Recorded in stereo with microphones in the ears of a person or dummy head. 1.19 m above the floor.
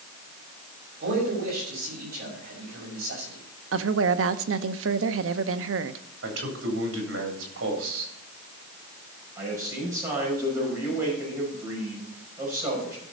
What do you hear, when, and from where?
1.0 s a man speaking: 55° right (ahead or behind), 5 m
3.7 s a woman speaking: 75° right (ahead or behind), 0.8 m
6.2 s a man speaking: 75° right (ahead or behind), 3 m
9.4 s a man speaking: 15° right (ahead or behind), 5.5 m